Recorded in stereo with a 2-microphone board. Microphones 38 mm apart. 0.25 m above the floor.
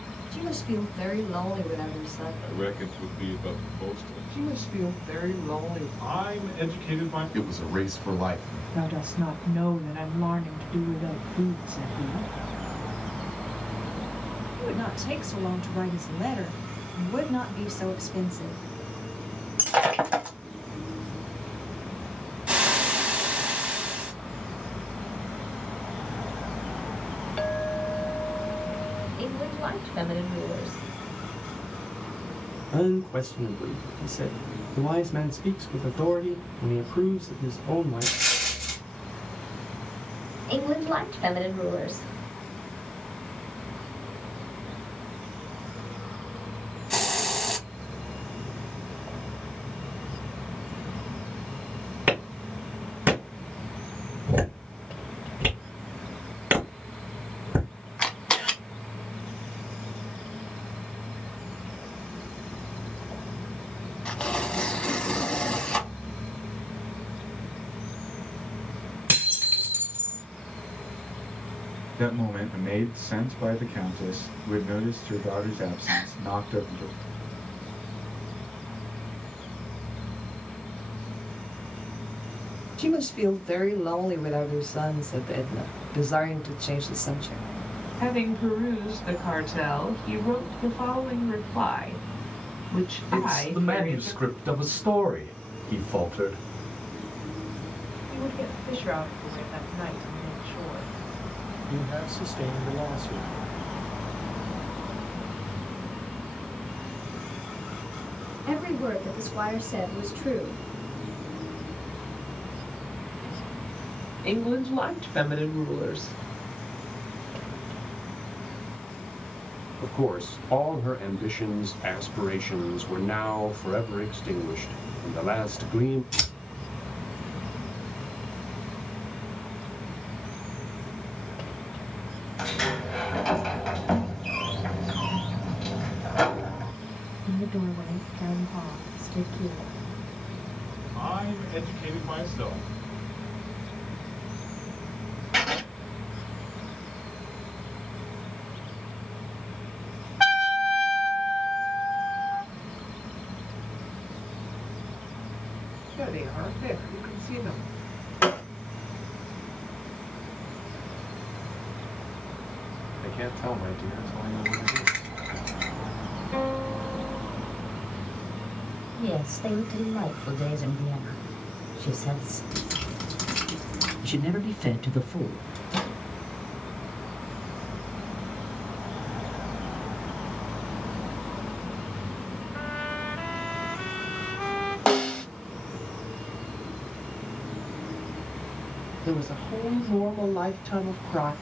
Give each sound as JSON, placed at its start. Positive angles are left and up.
{"t": 0.3, "sound": "a woman speaking", "side_deg": -5, "distance_m": 1.9}
{"t": 2.4, "sound": "a man speaking", "side_deg": 10, "distance_m": 0.9}
{"t": 4.3, "sound": "a woman speaking", "side_deg": -40, "distance_m": 2.0}
{"t": 6.0, "sound": "a man speaking", "side_deg": -35, "distance_m": 2.0}
{"t": 7.3, "sound": "a man speaking", "side_deg": -5, "distance_m": 1.8}
{"t": 8.7, "sound": "a woman speaking", "side_deg": -35, "distance_m": 1.3}
{"t": 14.6, "sound": "a woman speaking", "side_deg": -10, "distance_m": 1.5}
{"t": 19.6, "sound": "breaking glass", "side_deg": -35, "distance_m": 2.0}
{"t": 22.5, "sound": "frying", "side_deg": -35, "distance_m": 0.8}
{"t": 27.4, "sound": "a clink", "side_deg": 20, "distance_m": 0.5}
{"t": 29.2, "sound": "a woman speaking", "side_deg": -35, "distance_m": 1.2}
{"t": 32.7, "sound": "a man speaking", "side_deg": 20, "distance_m": 1.1}
{"t": 38.0, "sound": "an explosion", "side_deg": 0, "distance_m": 1.4}
{"t": 40.5, "sound": "a woman speaking", "side_deg": -50, "distance_m": 2.0}
{"t": 46.9, "sound": "a hiss", "side_deg": 5, "distance_m": 0.6}
{"t": 52.1, "sound": "a clap", "side_deg": -55, "distance_m": 1.8}
{"t": 58.0, "sound": "a camera shutter", "side_deg": 20, "distance_m": 0.9}
{"t": 64.0, "sound": "tearing paper", "side_deg": 25, "distance_m": 0.6}
{"t": 69.1, "sound": "dishes clattering", "side_deg": -65, "distance_m": 1.9}
{"t": 72.0, "sound": "a man speaking", "side_deg": -40, "distance_m": 1.6}
{"t": 75.9, "sound": "a gasp", "side_deg": -70, "distance_m": 1.8}
{"t": 82.8, "sound": "a woman speaking", "side_deg": 25, "distance_m": 1.0}
{"t": 88.0, "sound": "a woman speaking", "side_deg": 15, "distance_m": 2.0}
{"t": 93.1, "sound": "a man speaking", "side_deg": -55, "distance_m": 2.0}
{"t": 98.1, "sound": "a woman speaking", "side_deg": -35, "distance_m": 2.0}
{"t": 101.7, "sound": "a man speaking", "side_deg": -20, "distance_m": 1.0}
{"t": 108.5, "sound": "a woman speaking", "side_deg": -55, "distance_m": 1.9}
{"t": 114.2, "sound": "a woman speaking", "side_deg": 25, "distance_m": 1.3}
{"t": 119.8, "sound": "a man speaking", "side_deg": 25, "distance_m": 1.0}
{"t": 126.1, "sound": "scissors", "side_deg": 10, "distance_m": 1.7}
{"t": 132.4, "sound": "a sliding door", "side_deg": 10, "distance_m": 0.6}
{"t": 137.3, "sound": "a woman speaking", "side_deg": -40, "distance_m": 2.0}
{"t": 140.9, "sound": "a man speaking", "side_deg": -15, "distance_m": 2.0}
{"t": 145.3, "sound": "writing", "side_deg": -10, "distance_m": 1.0}
{"t": 150.2, "sound": "a trumpet", "side_deg": -5, "distance_m": 1.7}
{"t": 156.0, "sound": "a woman speaking", "side_deg": -55, "distance_m": 1.9}
{"t": 158.2, "sound": "a gunshot", "side_deg": 50, "distance_m": 1.0}
{"t": 163.0, "sound": "a man speaking", "side_deg": 45, "distance_m": 1.3}
{"t": 164.4, "sound": "a rattle", "side_deg": -35, "distance_m": 1.5}
{"t": 166.3, "sound": "a guitar", "side_deg": -35, "distance_m": 1.9}
{"t": 169.0, "sound": "a woman speaking", "side_deg": 15, "distance_m": 1.1}
{"t": 172.5, "sound": "dripping", "side_deg": 10, "distance_m": 1.8}
{"t": 174.0, "sound": "a man speaking", "side_deg": -15, "distance_m": 1.0}
{"t": 175.6, "sound": "a microwave", "side_deg": 15, "distance_m": 0.8}
{"t": 182.5, "sound": "a trumpet", "side_deg": 15, "distance_m": 1.1}
{"t": 184.9, "sound": "a snare drum", "side_deg": 20, "distance_m": 0.6}
{"t": 189.1, "sound": "a woman speaking", "side_deg": 30, "distance_m": 1.0}